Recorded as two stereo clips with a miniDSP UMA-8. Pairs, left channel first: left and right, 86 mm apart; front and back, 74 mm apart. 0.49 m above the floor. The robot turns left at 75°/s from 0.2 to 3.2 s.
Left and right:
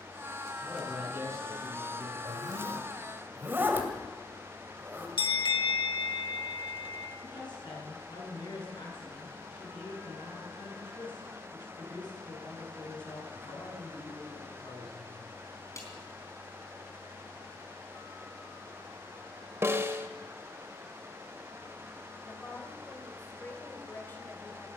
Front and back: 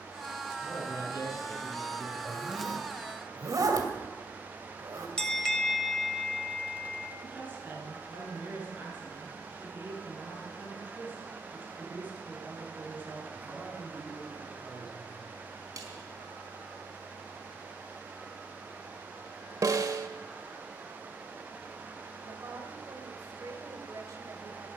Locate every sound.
0.6 s a man speaking: 15° left, 4.5 m; by 2.1 s 100° right, 4.5 m
2.2 s a zipper: 80° right, 2 m; by 5.1 s 155° right, 2 m
5.2 s a bell: 80° left, 1.3 m
7.2 s a woman speaking: 115° left, 7 m
13.3 s a man speaking: 105° left, 4.5 m
15.8 s a snare drum: 140° left, 4 m
19.6 s a snare drum: 145° right, 1.1 m
22.2 s a woman speaking: 150° left, 2.5 m